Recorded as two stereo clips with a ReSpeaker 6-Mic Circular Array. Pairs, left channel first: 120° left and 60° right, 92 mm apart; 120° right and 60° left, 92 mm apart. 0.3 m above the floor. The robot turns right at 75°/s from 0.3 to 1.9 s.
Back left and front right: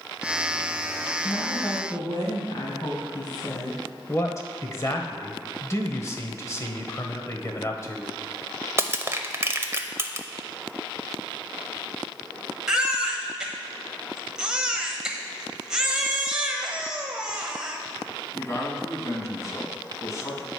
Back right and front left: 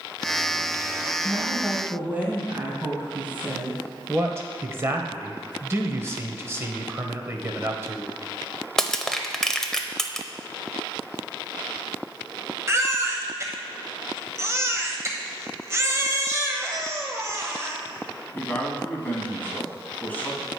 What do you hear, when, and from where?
1.2 s a woman speaking: 80° left, 2 m; by 3.8 s 130° left, 2 m
4.1 s a man speaking: 95° left, 1.0 m
8.8 s crushing: 40° right, 0.6 m
12.7 s a baby crying: 20° left, 1.0 m
18.3 s a man speaking: 170° left, 1.9 m